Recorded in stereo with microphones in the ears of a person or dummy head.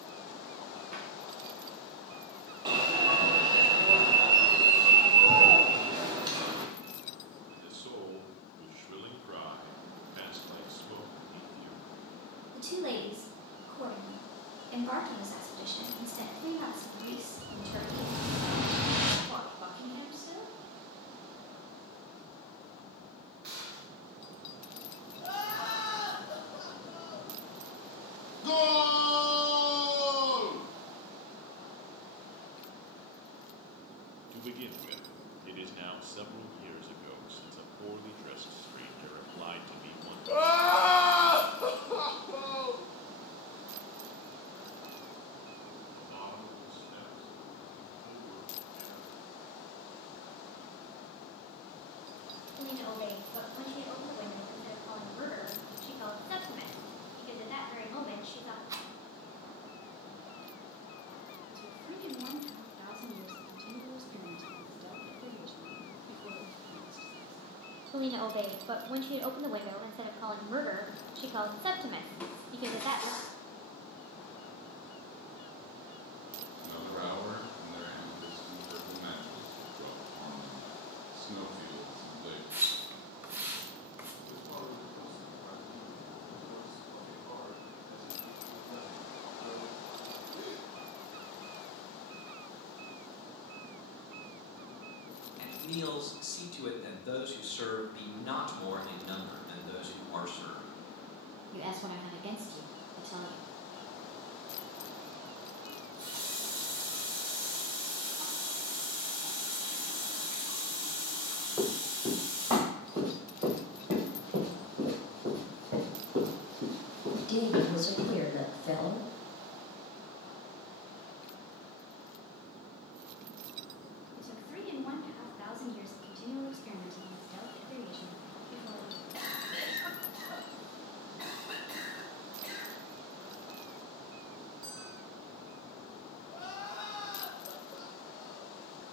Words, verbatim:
Two ladies, accordingly, embarked on this expedition and spent three months in Greece and Turkey. What, Buckingham still? Goal! To begin with, it is now several years ago since a poorly dressed stranger applied to me one day. To obey, but when she opened the window instead of calling a murder, she called Septimus, because at that very moment she thought, to three and one half thousand years of continuous parenting with delicate division before the next sex. Helena obeyed, but when she had opened the window instead of calling murder, she called Septimus, because at that moment. Another hour, and their amethyst and purple matches dropped on snowfields and lakes. Meals, see to it that those who serve be not more in number than those who are served. You ask what I have against you, I tell you. David was a clear-lip fellow. Years of continual experimenting with delicate variation before it was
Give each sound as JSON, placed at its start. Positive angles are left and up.
{"t": 0.9, "sound": "a drawer", "side_deg": -45, "distance_m": 1.2}
{"t": 2.6, "sound": "an alarm", "side_deg": -20, "distance_m": 0.5}
{"t": 7.5, "sound": "a man speaking", "side_deg": -75, "distance_m": 0.9}
{"t": 12.5, "sound": "a woman speaking", "side_deg": -70, "distance_m": 3.0}
{"t": 17.4, "sound": "an explosion", "side_deg": -40, "distance_m": 2.5}
{"t": 19.2, "sound": "a woman speaking", "side_deg": -30, "distance_m": 1.1}
{"t": 23.4, "sound": "a gunshot", "side_deg": -55, "distance_m": 2.5}
{"t": 25.2, "sound": "crying", "side_deg": 15, "distance_m": 1.8}
{"t": 28.4, "sound": "a shout", "side_deg": 70, "distance_m": 1.5}
{"t": 34.3, "sound": "a man speaking", "side_deg": -45, "distance_m": 0.5}
{"t": 40.3, "sound": "crying", "side_deg": 5, "distance_m": 0.7}
{"t": 45.8, "sound": "a man speaking", "side_deg": -85, "distance_m": 2.5}
{"t": 52.6, "sound": "a woman speaking", "side_deg": 40, "distance_m": 1.7}
{"t": 58.7, "sound": "a rattle", "side_deg": -15, "distance_m": 0.6}
{"t": 61.5, "sound": "a woman speaking", "side_deg": -25, "distance_m": 1.0}
{"t": 67.9, "sound": "a woman speaking", "side_deg": -30, "distance_m": 0.6}
{"t": 72.1, "sound": "crushing", "side_deg": 10, "distance_m": 0.8}
{"t": 76.6, "sound": "a man speaking", "side_deg": -50, "distance_m": 0.8}
{"t": 82.5, "sound": "a splash", "side_deg": -10, "distance_m": 0.5}
{"t": 84.2, "sound": "a man speaking", "side_deg": -70, "distance_m": 2.5}
{"t": 90.3, "sound": "a gasp", "side_deg": -35, "distance_m": 1.6}
{"t": 95.4, "sound": "a man speaking", "side_deg": 80, "distance_m": 1.7}
{"t": 101.5, "sound": "a woman speaking", "side_deg": -35, "distance_m": 0.6}
{"t": 105.7, "sound": "a running tap", "side_deg": -25, "distance_m": 1.1}
{"t": 111.6, "sound": "running footsteps", "side_deg": 0, "distance_m": 2.5}
{"t": 117.3, "sound": "a woman speaking", "side_deg": 75, "distance_m": 2.5}
{"t": 124.2, "sound": "a woman speaking", "side_deg": 5, "distance_m": 1.7}
{"t": 129.1, "sound": "a cough", "side_deg": -5, "distance_m": 2.5}
{"t": 134.6, "sound": "a bell", "side_deg": -25, "distance_m": 1.9}
{"t": 136.3, "sound": "crying", "side_deg": 20, "distance_m": 2.0}